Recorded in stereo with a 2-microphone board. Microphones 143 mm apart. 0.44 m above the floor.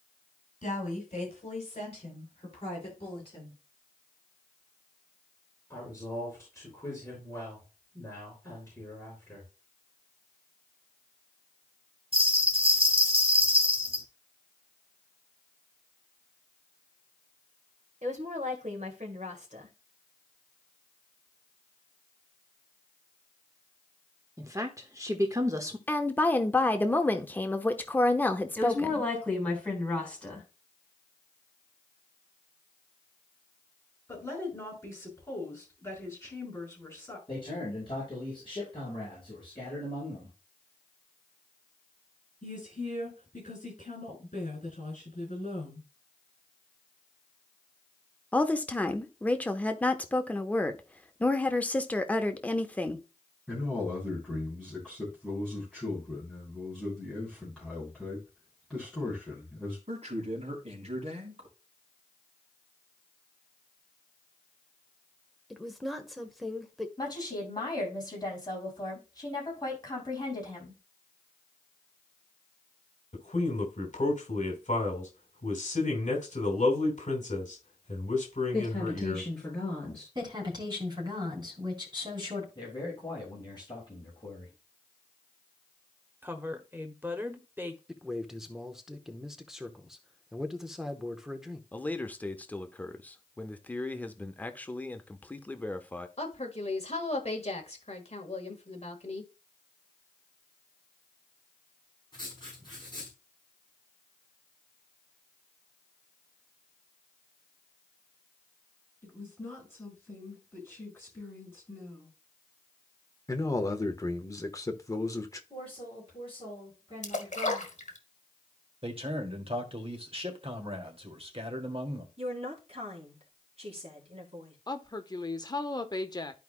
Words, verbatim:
Dowie faithfully sent him her private bulletin. I resolved to quiz him well, now and hereafter. It was more likely my friend Rasta. In fact, she becomes a sm- And by and by the moment came of which Coronel had spoken. It was more likely my friend Rasta. But let it not be supposed that his chambers were such. They turned and talked to Leif's ship comrades who were scattered among them. He is here because he cannot bear that I should live alone. All this time, Rachel had not spoken a word, nor had her sister uttered anything. In all other dreams, except those of children and those of the infantile type, distortion has virtued in her injured ankle. It was not something that... Much as she admired Mister Dennis Oglethorpe, she never quite comprehended him. The Queen looked reproachfully at Files, who was sitting next to the lovely princess, and whispering Fit in her ear... Fit habitation for gods. Fit habitation for gods, which so short... They're very quiet when they're stalking their quarry. Cover a buttered baked... Dick waved his maul stick in mystic circles and went to the sideboard for a drink. A later stage still occurs, when the theory has been actually and completely verified. Up, Hercules! Hollow up Ajax! Cried Count William from the balcony. It was not something that she experienced now. In all other dreams, except those of... Poor soul, poor soul, grandmother Graham. They turned and talked to Leif's ship comrades who were scattered among them. You are not kind, she said in a voice. Up, Hercules, hollow up Ajax.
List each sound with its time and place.
0.6 s a woman speaking: 60° left (ahead or behind), 4.5 m; by 3.6 s 40° left (ahead or behind), 7.5 m
5.7 s a woman speaking: 20° left (ahead or behind), 5.5 m
12.1 s a bell: 40° right (ahead or behind), 1.5 m
18.0 s a woman speaking: 55° right (ahead or behind), 1.7 m
24.4 s a woman speaking: 20° right (ahead or behind), 1.0 m
25.9 s a woman speaking: 15° left (ahead or behind), 0.8 m
28.6 s a woman speaking: 10° left (ahead or behind), 4 m
34.1 s a woman speaking: 20° left (ahead or behind), 5.5 m
37.3 s a man speaking: 35° left (ahead or behind), 6.5 m
42.4 s a woman speaking: 60° left (ahead or behind), 5.5 m
48.3 s a woman speaking: 10° left (ahead or behind), 0.8 m
53.5 s a man speaking: 5° left (ahead or behind), 3.5 m
59.9 s a man speaking: 50° right (ahead or behind), 3 m
65.5 s a woman speaking: centre (ahead or behind), 1.2 m
67.0 s a woman speaking: 30° left (ahead or behind), 4.5 m
73.1 s a man speaking: 60° left (ahead or behind), 3 m
78.5 s a woman speaking: 20° left (ahead or behind), 4.5 m
80.2 s a woman speaking: 30° right (ahead or behind), 3.5 m
82.5 s a man speaking: 30° left (ahead or behind), 3.5 m
86.2 s a woman speaking: 15° right (ahead or behind), 1.2 m
87.9 s a man speaking: centre (ahead or behind), 0.9 m
91.7 s a man speaking: 10° left (ahead or behind), 0.8 m
96.2 s a woman speaking: 45° left (ahead or behind), 1.4 m
102.1 s writing: 30° left (ahead or behind), 5 m
109.0 s a woman speaking: 20° left (ahead or behind), 5 m
113.3 s a man speaking: 25° left (ahead or behind), 1.0 m
115.5 s a woman speaking: 40° left (ahead or behind), 7 m
117.0 s a splash: 55° left (ahead or behind), 1.5 m
118.8 s a man speaking: 40° right (ahead or behind), 1.7 m
122.2 s a woman speaking: 45° right (ahead or behind), 3 m
124.7 s a woman speaking: 30° left (ahead or behind), 0.9 m